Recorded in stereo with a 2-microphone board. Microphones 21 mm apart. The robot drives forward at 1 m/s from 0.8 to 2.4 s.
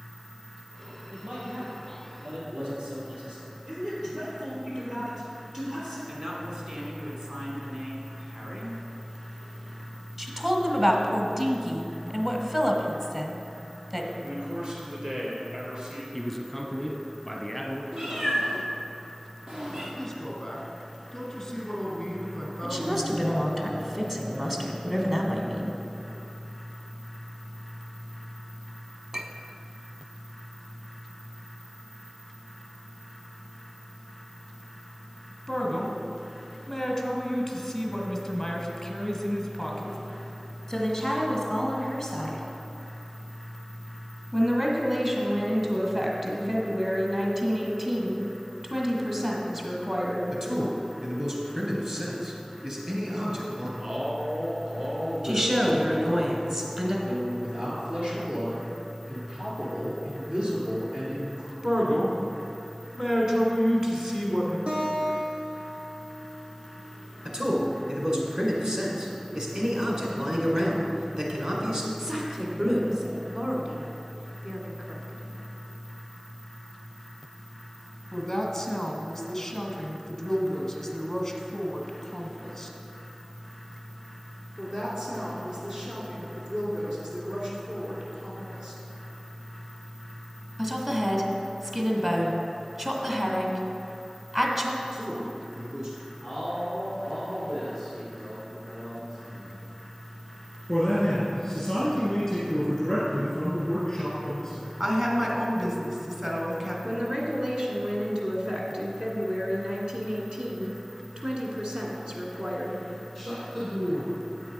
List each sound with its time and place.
1.1 s a man speaking: 70° right (ahead or behind), 4 m
3.7 s a man speaking: 15° right (ahead or behind), 3.5 m
6.1 s a woman speaking: 40° right (ahead or behind), 2 m
10.2 s a woman speaking: 20° right (ahead or behind), 1.2 m
14.2 s a man speaking: 60° right (ahead or behind), 3.5 m
16.1 s a man speaking: 10° left (ahead or behind), 1.0 m
17.9 s a cat meowing: 45° right (ahead or behind), 3 m
20.0 s a man speaking: 20° left (ahead or behind), 2.0 m
22.6 s a woman speaking: 15° right (ahead or behind), 1.3 m
29.1 s a clink: 30° right (ahead or behind), 0.7 m
35.5 s a man speaking: 15° left (ahead or behind), 1.6 m
40.7 s a woman speaking: 10° left (ahead or behind), 1.1 m
44.3 s a woman speaking: 20° right (ahead or behind), 1.7 m
50.3 s a man speaking: 40° right (ahead or behind), 2.5 m
53.8 s a man speaking: 25° right (ahead or behind), 2 m
55.2 s a woman speaking: 40° right (ahead or behind), 2 m
57.0 s a man speaking: 55° right (ahead or behind), 3.5 m
61.6 s a man speaking: 30° right (ahead or behind), 1.9 m
64.7 s a guitar: 80° right, 3.5 m
67.2 s a man speaking: 45° right (ahead or behind), 2.0 m
72.0 s a woman speaking: 20° right (ahead or behind), 2.0 m
73.3 s a woman speaking: 35° right (ahead or behind), 1.5 m
78.1 s a woman speaking: 15° left (ahead or behind), 1.3 m
84.6 s a woman speaking: 30° right (ahead or behind), 3 m
90.6 s a woman speaking: 25° right (ahead or behind), 1.5 m
94.8 s a man speaking: 30° right (ahead or behind), 1.8 m
96.2 s a man speaking: 15° right (ahead or behind), 3.5 m
100.7 s a man speaking: 30° left (ahead or behind), 2.5 m
104.8 s a woman speaking: 30° right (ahead or behind), 1.8 m
106.8 s a woman speaking: 55° right (ahead or behind), 1.7 m
113.2 s a woman speaking: 5° right (ahead or behind), 2 m